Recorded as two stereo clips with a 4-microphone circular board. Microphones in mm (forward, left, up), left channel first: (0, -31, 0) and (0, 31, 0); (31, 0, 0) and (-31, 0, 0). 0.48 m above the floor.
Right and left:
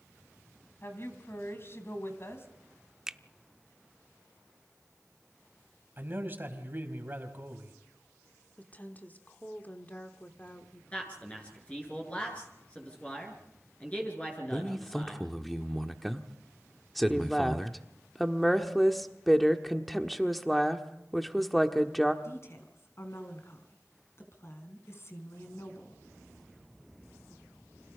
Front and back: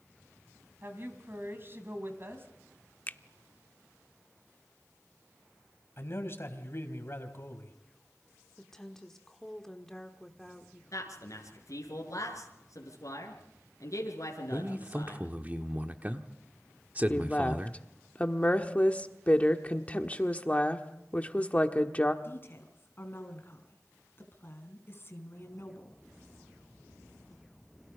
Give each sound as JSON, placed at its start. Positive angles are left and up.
{"t": 0.8, "sound": "a woman speaking", "azimuth_deg": -130, "distance_m": 3.5}
{"t": 3.1, "sound": "a finger snap", "azimuth_deg": 15, "distance_m": 0.5}
{"t": 6.0, "sound": "a man speaking", "azimuth_deg": 40, "distance_m": 3.5}
{"t": 8.6, "sound": "a woman speaking", "azimuth_deg": -75, "distance_m": 1.5}
{"t": 10.9, "sound": "a man speaking", "azimuth_deg": -20, "distance_m": 5.5}
{"t": 14.5, "sound": "a man speaking", "azimuth_deg": -175, "distance_m": 1.1}
{"t": 17.1, "sound": "a woman speaking", "azimuth_deg": -5, "distance_m": 1.4}
{"t": 22.2, "sound": "a woman speaking", "azimuth_deg": -45, "distance_m": 4.5}